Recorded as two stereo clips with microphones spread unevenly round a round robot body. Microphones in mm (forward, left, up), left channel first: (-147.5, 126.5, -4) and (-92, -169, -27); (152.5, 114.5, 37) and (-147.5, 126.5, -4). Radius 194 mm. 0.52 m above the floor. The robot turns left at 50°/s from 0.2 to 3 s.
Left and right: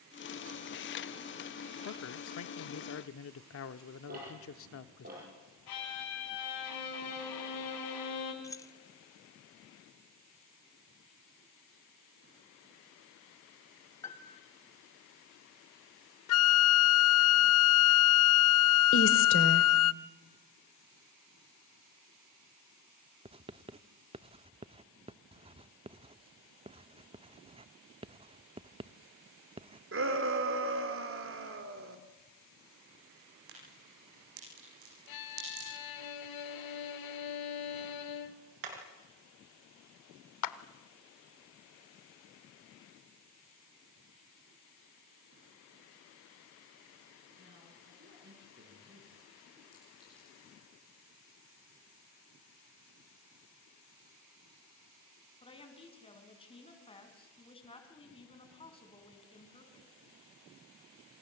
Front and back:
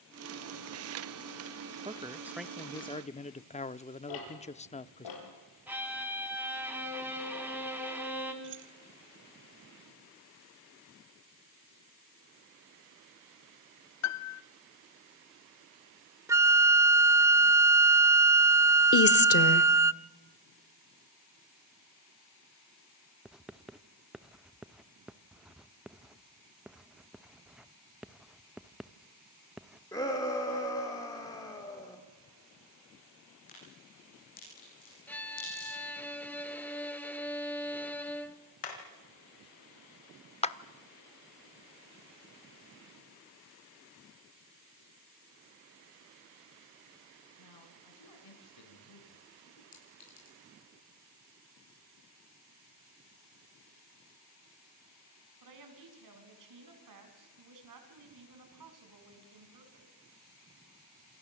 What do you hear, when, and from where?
1.8 s a man speaking: 125° left, 0.8 m; by 5.1 s 65° left, 0.8 m
4.1 s ticking: 10° right, 8.5 m
5.7 s a violin: 95° left, 4 m
8.4 s keys jangling: straight behind, 0.9 m
14.0 s a piano: 15° left, 0.5 m
16.3 s a flute: 110° left, 0.7 m
18.9 s a woman speaking: 40° left, 1.4 m
23.2 s writing: 115° right, 0.6 m
29.9 s a shout: 85° right, 1.7 m
33.5 s a crack: 70° right, 10 m
35.1 s a violin: 80° left, 1.9 m
38.6 s hammering: 40° right, 4.5 m
40.4 s a clap: 70° left, 1.1 m
47.4 s a man speaking: 15° right, 5.5 m
49.7 s a clink: 25° left, 9 m
55.4 s a woman speaking: 175° left, 5.5 m